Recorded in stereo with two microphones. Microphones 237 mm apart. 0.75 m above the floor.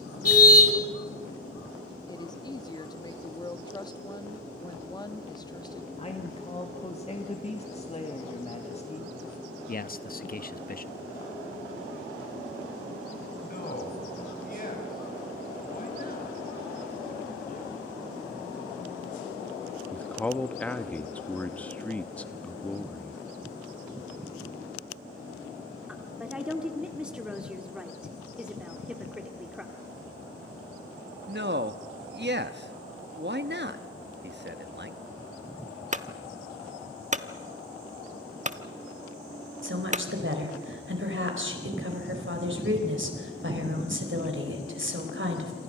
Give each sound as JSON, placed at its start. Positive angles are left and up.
{"t": 0.2, "sound": "a car horn", "side_deg": 85, "distance_m": 2.5}
{"t": 2.1, "sound": "a woman speaking", "side_deg": 15, "distance_m": 0.9}
{"t": 6.0, "sound": "a man speaking", "side_deg": 25, "distance_m": 1.4}
{"t": 9.7, "sound": "a man speaking", "side_deg": 40, "distance_m": 0.6}
{"t": 13.4, "sound": "a man speaking", "side_deg": 35, "distance_m": 5.0}
{"t": 19.9, "sound": "a man speaking", "side_deg": 5, "distance_m": 0.7}
{"t": 25.9, "sound": "a woman speaking", "side_deg": -5, "distance_m": 1.7}
{"t": 31.3, "sound": "a man speaking", "side_deg": -45, "distance_m": 1.0}
{"t": 35.9, "sound": "a clunk", "side_deg": -30, "distance_m": 0.8}
{"t": 39.6, "sound": "a woman speaking", "side_deg": -55, "distance_m": 4.5}